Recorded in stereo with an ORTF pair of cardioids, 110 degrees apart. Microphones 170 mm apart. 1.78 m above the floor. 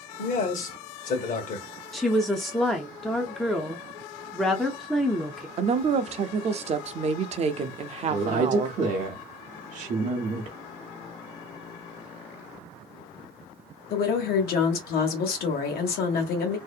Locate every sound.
0.2 s a man speaking: 50° left, 1.1 m
1.9 s a woman speaking: straight ahead, 0.5 m
5.6 s a woman speaking: 40° right, 0.6 m
8.1 s a woman speaking: 50° right, 0.7 m
13.9 s a woman speaking: 65° left, 1.1 m